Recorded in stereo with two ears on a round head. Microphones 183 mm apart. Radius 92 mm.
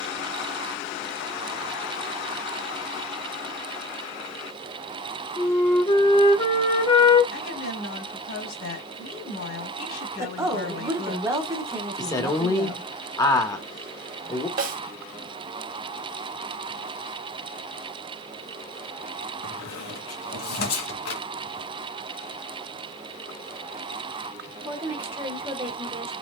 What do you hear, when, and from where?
5.4 s a flute: 25° left (ahead or behind), 1.2 m
7.3 s a woman speaking: 70° left (ahead or behind), 2.5 m
10.2 s a woman speaking: 15° right (ahead or behind), 1.6 m
12.0 s a woman speaking: 20° left (ahead or behind), 1.0 m
14.6 s a snare drum: 45° right (ahead or behind), 0.7 m
19.4 s a squeak: 70° left (ahead or behind), 2.0 m
24.6 s a woman speaking: 25° right (ahead or behind), 1.4 m